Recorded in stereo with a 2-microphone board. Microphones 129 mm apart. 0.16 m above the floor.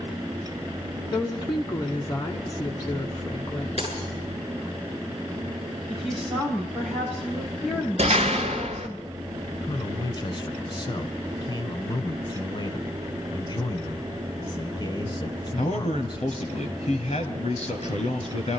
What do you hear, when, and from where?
1.1 s a woman speaking: 30° left (ahead or behind), 1.6 m
3.8 s breaking glass: 55° left (ahead or behind), 7.5 m
5.9 s a woman speaking: centre (ahead or behind), 6.5 m
8.0 s a door slam: 55° right (ahead or behind), 1.6 m
9.6 s a man speaking: 35° left (ahead or behind), 1.2 m
15.6 s a man speaking: 55° left (ahead or behind), 2.5 m